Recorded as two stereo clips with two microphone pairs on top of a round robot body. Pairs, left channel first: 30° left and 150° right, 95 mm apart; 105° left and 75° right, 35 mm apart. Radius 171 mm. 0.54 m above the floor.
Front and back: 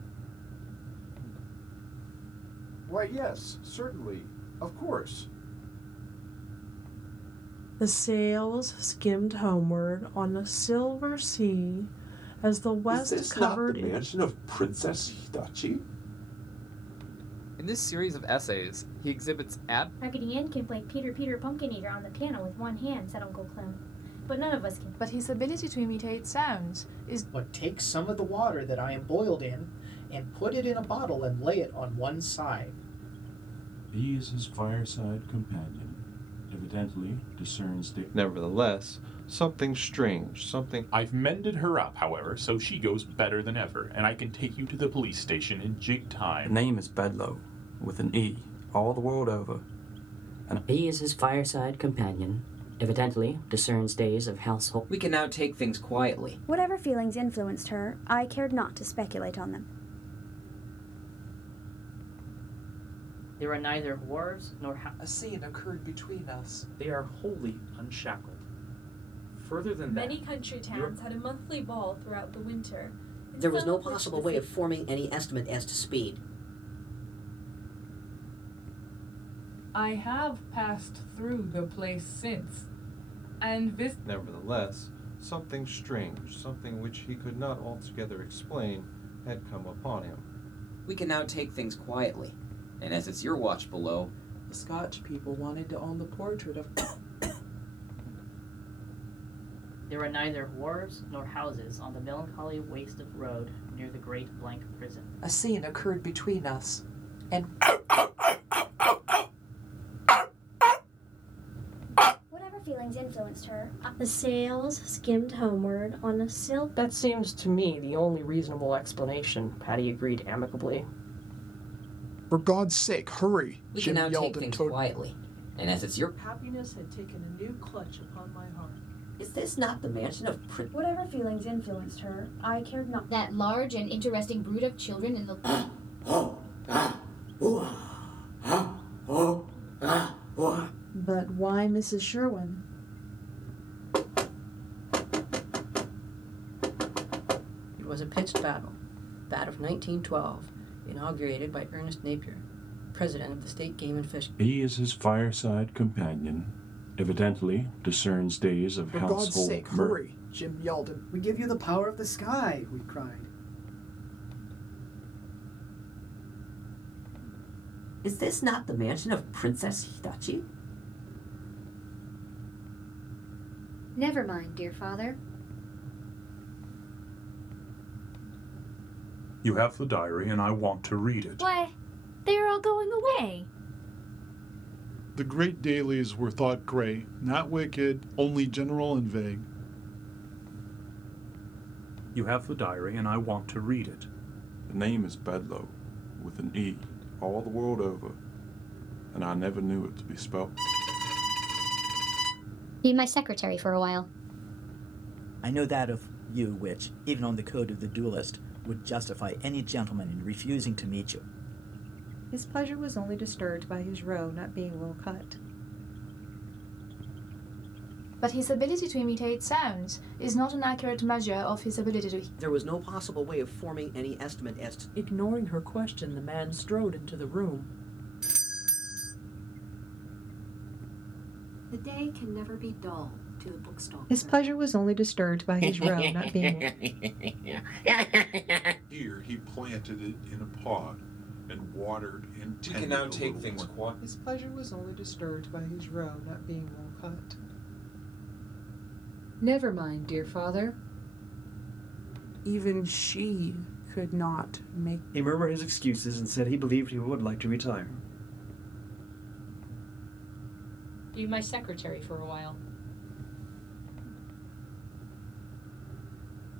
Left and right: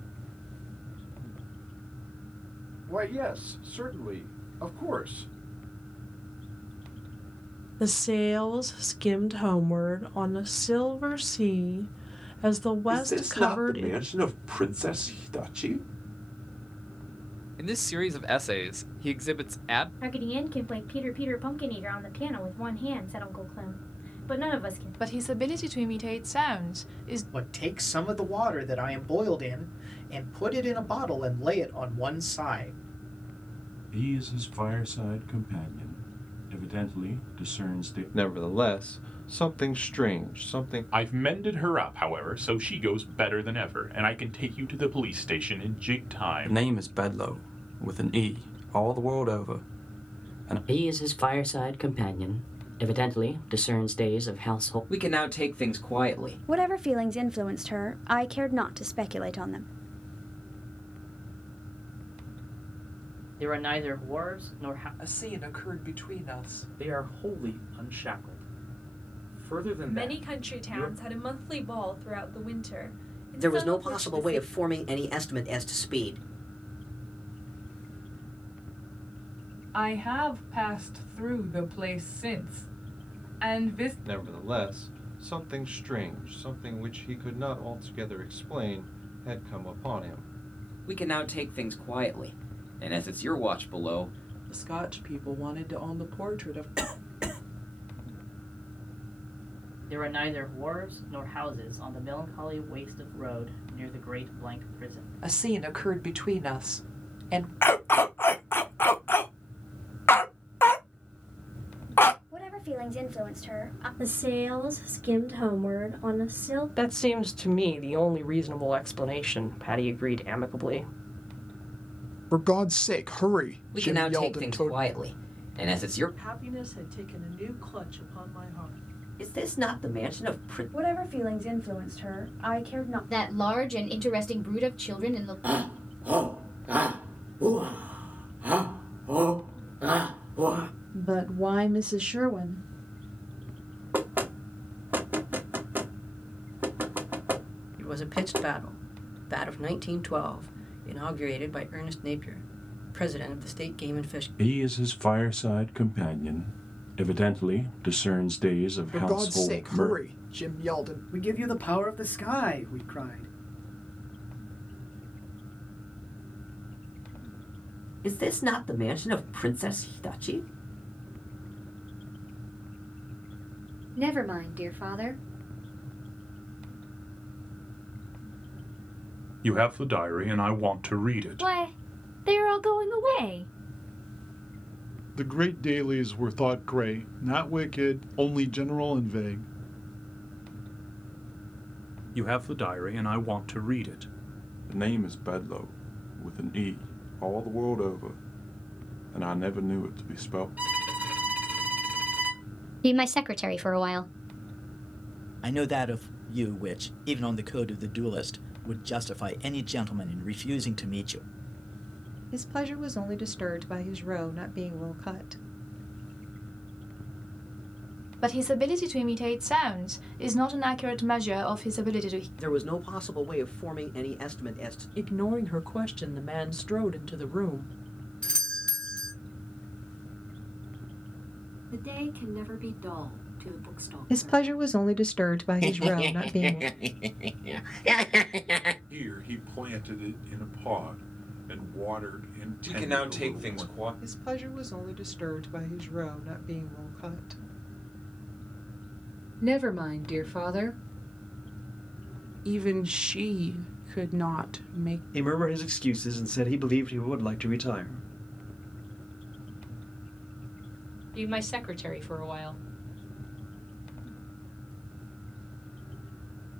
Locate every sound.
2.9 s a man speaking: 25° right, 1.4 m
7.8 s a woman speaking: 40° left, 0.9 m
12.9 s a man speaking: 10° right, 1.8 m
17.6 s a man speaking: 25° left, 0.6 m
20.0 s a woman speaking: 75° left, 1.3 m
25.0 s a woman speaking: 25° left, 0.8 m
27.3 s a man speaking: 20° left, 1.3 m
33.9 s a man speaking: 5° right, 2 m
38.1 s a man speaking: 135° left, 0.8 m
40.9 s a man speaking: 130° right, 1.1 m
46.5 s a man speaking: 15° left, 1.2 m
50.7 s a man speaking: 155° left, 1.3 m
54.9 s a man speaking: 90° left, 1.3 m
56.5 s a woman speaking: 10° right, 0.6 m
63.4 s a man speaking: 30° right, 1.6 m
65.0 s a woman speaking: 80° left, 1.8 m
66.8 s a man speaking: 85° right, 1.3 m
69.9 s a woman speaking: 30° left, 1.7 m
73.4 s a man speaking: 30° left, 1.5 m
79.7 s a woman speaking: 5° right, 2 m
84.0 s a man speaking: 25° right, 1.2 m
90.9 s a man speaking: 85° left, 1.1 m
94.5 s a woman speaking: 15° right, 1.6 m
96.8 s a cough: 5° right, 2 m
99.9 s a man speaking: 40° right, 1.9 m
105.2 s a woman speaking: 15° right, 1.3 m
107.6 s a dog barking: 105° left, 0.7 m
112.3 s a woman speaking: 5° left, 2.0 m
114.0 s a woman speaking: 65° right, 1.4 m
116.8 s a woman speaking: 50° left, 1.0 m
122.3 s a woman speaking: 110° left, 0.7 m
123.7 s a man speaking: 45° left, 1.9 m
126.2 s a woman speaking: 10° right, 2 m
129.2 s a man speaking: 60° left, 1.9 m
130.7 s a woman speaking: 10° right, 2.0 m
133.1 s a woman speaking: 30° left, 1.2 m
135.4 s a shout: 35° right, 1.5 m
140.9 s a woman speaking: 20° right, 1.2 m
143.9 s knocking: 50° right, 1.3 m
147.8 s a man speaking: 175° right, 1.1 m
154.4 s a man speaking: 85° left, 1.0 m
158.9 s a woman speaking: 55° left, 1.2 m
161.1 s a man speaking: 85° left, 1.3 m
168.0 s a man speaking: 85° left, 1.9 m
174.0 s a woman speaking: 40° right, 1.4 m
179.4 s a man speaking: 20° right, 1.0 m
181.4 s a woman speaking: 60° right, 0.7 m
185.2 s a man speaking: 130° left, 0.7 m
192.2 s a man speaking: 175° right, 0.7 m
194.7 s a man speaking: 130° left, 0.7 m
200.6 s a violin: 60° right, 1.3 m
202.8 s a woman speaking: 150° right, 0.7 m
205.4 s a man speaking: 170° right, 0.7 m
212.3 s a woman speaking: 140° right, 0.9 m
218.2 s a woman speaking: 5° right, 1.2 m
222.4 s a man speaking: 120° left, 0.9 m
225.0 s a woman speaking: 75° left, 1.1 m
228.2 s a doorbell: 135° left, 1.7 m
231.7 s a woman speaking: 90° right, 1.8 m
234.1 s a woman speaking: 105° left, 0.9 m
235.6 s laughter: 155° left, 0.8 m
238.9 s a man speaking: 55° right, 1.6 m
242.7 s a man speaking: 5° right, 2 m
244.0 s a woman speaking: 10° left, 1.7 m
249.4 s a woman speaking: 155° right, 1.1 m
252.4 s a woman speaking: 15° right, 0.7 m
255.1 s a man speaking: 85° left, 1.2 m
261.1 s a woman speaking: 30° left, 1.6 m